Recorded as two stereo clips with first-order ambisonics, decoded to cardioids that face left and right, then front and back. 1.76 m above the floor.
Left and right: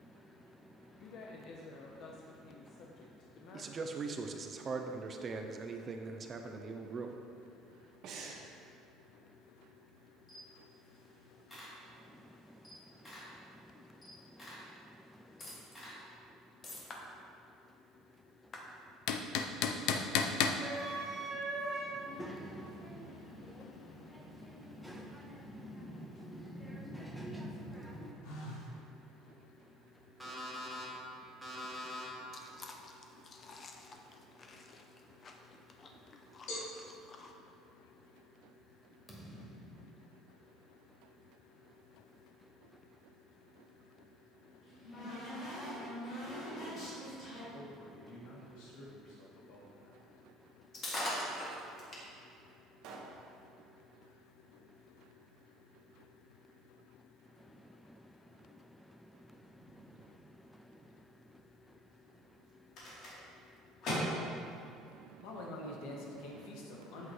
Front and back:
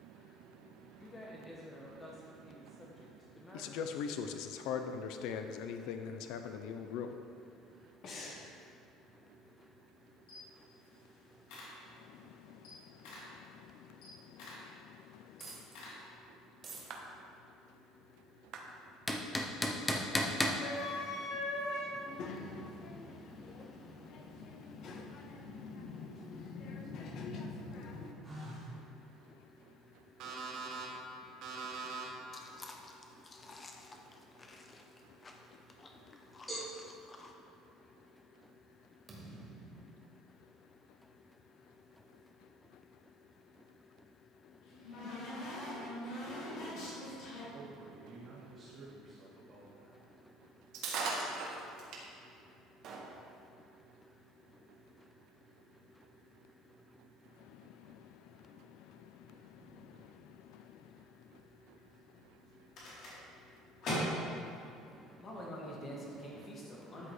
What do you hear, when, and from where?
1.0 s a woman speaking: 75° left, 0.8 m
3.5 s a man speaking: 20° right, 0.6 m
8.0 s breathing: 50° right, 1.4 m
10.3 s a camera shutter: 15° left, 3 m
15.4 s a dropped coin: 135° left, 1.7 m
16.9 s a clap: 150° left, 1.0 m
19.1 s hammering: 80° left, 0.7 m
20.6 s a flute: 20° right, 3 m
21.9 s a child speaking: 5° left, 0.9 m
28.2 s a phone buzzing: 90° left, 2.5 m
30.2 s an alarm clock: 175° left, 2 m
32.3 s chewing: 55° left, 0.6 m
36.5 s a cowbell: 85° left, 3.5 m
39.1 s a thud: 135° left, 1.6 m
44.6 s a cupboard door: 35° left, 3.5 m
47.5 s a man speaking: 110° left, 3.5 m
50.7 s breaking glass: 150° left, 2 m
52.8 s a pop: 130° right, 1.3 m
59.3 s footsteps: 160° right, 2 m; by 63.8 s 35° right, 4.5 m
62.8 s a rattle: 45° left, 3.5 m
65.2 s a man speaking: 65° left, 2.0 m